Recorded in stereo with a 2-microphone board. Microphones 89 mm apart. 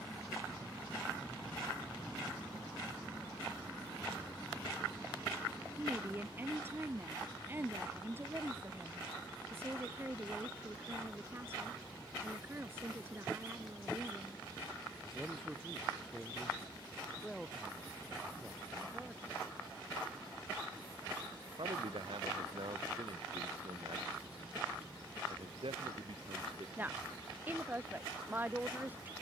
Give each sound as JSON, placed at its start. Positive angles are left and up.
{"t": 5.8, "sound": "a woman speaking", "side_deg": -25}
{"t": 9.5, "sound": "a woman speaking", "side_deg": -25}
{"t": 15.0, "sound": "a man speaking", "side_deg": -5}
{"t": 17.2, "sound": "a man speaking", "side_deg": 0}
{"t": 21.6, "sound": "a man speaking", "side_deg": -75}
{"t": 26.8, "sound": "a woman speaking", "side_deg": -20}